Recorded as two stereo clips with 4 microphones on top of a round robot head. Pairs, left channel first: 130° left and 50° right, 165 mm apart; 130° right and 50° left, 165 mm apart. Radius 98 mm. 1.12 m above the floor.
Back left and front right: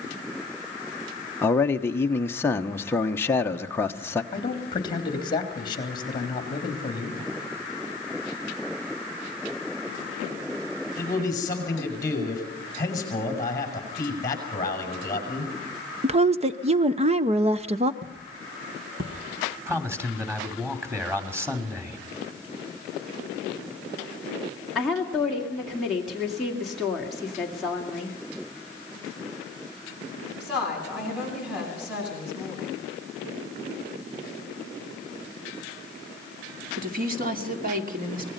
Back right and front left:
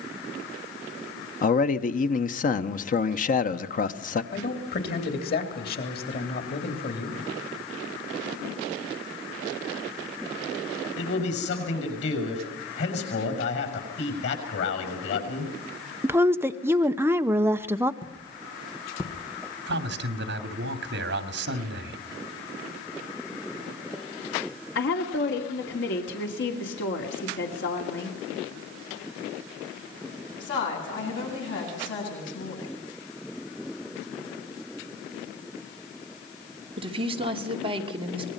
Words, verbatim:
Already the evening sun was throwing shadows across the side. I don't pretend it exactly shows that I'm not living for you. It will be something to do if henceforth I have to feed that growling glutton. Suppose that you and I were left of up. Promised him that I would walk there on the Sunday. I have authority from the committee to receive the stores, he said solemnly. Besides, I have only heard of certain this morning. Put a few slices of bacon in Mister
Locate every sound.
1.4 s a man speaking: 155° right, 1.1 m
4.3 s a man speaking: 160° right, 3.5 m
11.0 s a man speaking: 155° right, 6.5 m
16.0 s a woman speaking: 25° right, 0.8 m
18.0 s footsteps: 70° right, 3.5 m; by 19.1 s 60° right, 3.5 m
19.7 s a man speaking: 30° left, 2.5 m
24.8 s a woman speaking: 140° right, 2.5 m
30.4 s a woman speaking: 130° right, 10 m
36.8 s a woman speaking: 10° right, 2.5 m